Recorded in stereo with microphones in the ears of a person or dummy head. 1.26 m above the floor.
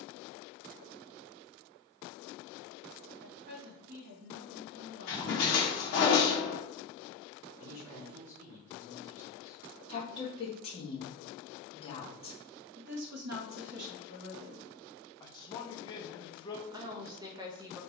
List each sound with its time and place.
3.2 s a woman speaking: 40° right (ahead or behind), 1.3 m
5.1 s a splash: 80° left, 1.2 m
7.6 s a man speaking: 5° right (ahead or behind), 2.5 m
9.9 s a woman speaking: 35° left (ahead or behind), 1.5 m
12.8 s a woman speaking: 50° right (ahead or behind), 1.1 m
15.2 s a man speaking: 30° left (ahead or behind), 1.4 m
16.7 s a woman speaking: 10° right (ahead or behind), 0.8 m